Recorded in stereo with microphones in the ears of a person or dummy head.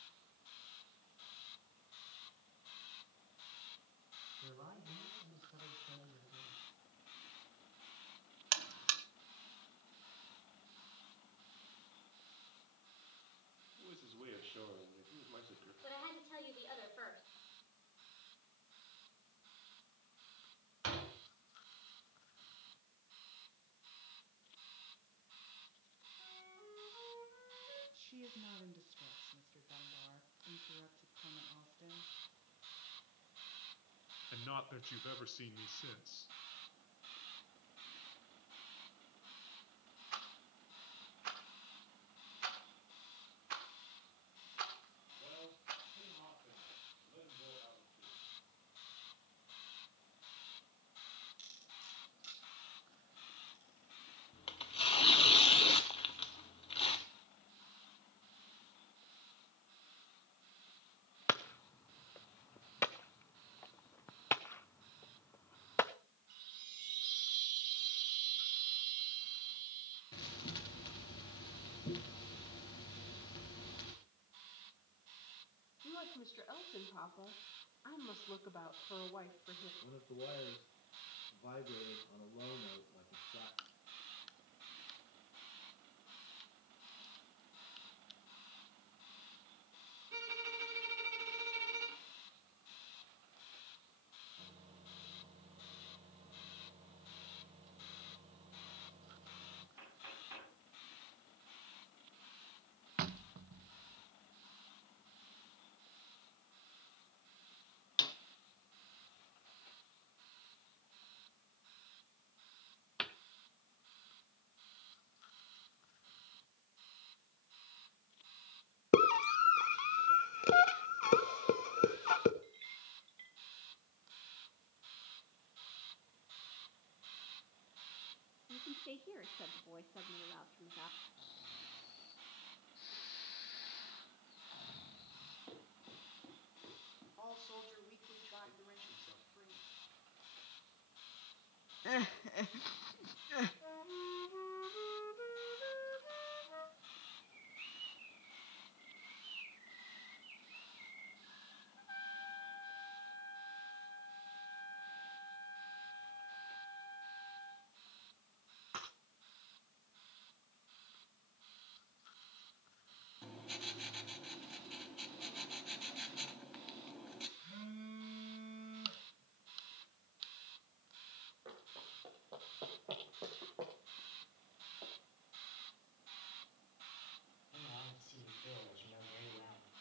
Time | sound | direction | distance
4.4 | a man speaking | 40° right (ahead or behind) | 6.5 m
8.5 | a buzzer | 85° right | 1.0 m
13.8 | a man speaking | 35° right (ahead or behind) | 3.5 m
15.8 | a woman speaking | 15° left (ahead or behind) | 5.5 m
20.8 | a door slam | 80° right | 4.5 m
26.2 | a flute | 15° right (ahead or behind) | 6.5 m
27.9 | a woman speaking | 40° right (ahead or behind) | 1.5 m
34.3 | a man speaking | 85° left | 1.3 m
40.1 | a rattle | 55° right (ahead or behind) | 2 m
45.2 | a man speaking | 45° right (ahead or behind) | 9.5 m
51.4 | cutlery clinking | 10° right (ahead or behind) | 5 m
54.3 | tearing paper | 30° left (ahead or behind) | 0.7 m
61.3 | hammering | 15° left (ahead or behind) | 0.6 m
66.3 | a chime | 50° right (ahead or behind) | 1.0 m
70.1 | a thud | 25° left (ahead or behind) | 4 m
75.8 | a woman speaking | 20° left (ahead or behind) | 3 m
79.8 | a man speaking | 60° left (ahead or behind) | 1.9 m
83.6 | a crack | centre (ahead or behind) | 0.6 m
90.1 | a violin | 15° right (ahead or behind) | 2.5 m
94.4 | a microwave | 35° right (ahead or behind) | 1.9 m
99.8 | knocking | 10° right (ahead or behind) | 8.5 m
103.0 | knocking | 45° right (ahead or behind) | 0.7 m
108.0 | a snare drum | 20° left (ahead or behind) | 0.6 m
113.0 | a cupboard door | 5° left (ahead or behind) | 0.9 m
118.9 | a scream | 45° left (ahead or behind) | 0.9 m
122.4 | a clink | 30° right (ahead or behind) | 1.2 m
128.5 | a woman speaking | 10° left (ahead or behind) | 0.9 m
131.2 | snoring | 65° left (ahead or behind) | 2.0 m
135.5 | running footsteps | 5° right (ahead or behind) | 10 m
137.2 | a man speaking | 5° left (ahead or behind) | 4.5 m
141.8 | crying | 65° left (ahead or behind) | 0.5 m
143.6 | a flute | 15° left (ahead or behind) | 0.7 m
147.2 | a bird | 35° right (ahead or behind) | 9.5 m
151.8 | a trumpet | 25° left (ahead or behind) | 4 m
158.7 | breaking glass | 40° right (ahead or behind) | 4.5 m
163.2 | writing | 5° left (ahead or behind) | 2.5 m
167.4 | a phone buzzing | 40° right (ahead or behind) | 5 m
168.8 | a crack | 25° right (ahead or behind) | 1.0 m
171.4 | running footsteps | 30° right (ahead or behind) | 3.5 m
177.5 | a man speaking | 45° left (ahead or behind) | 6 m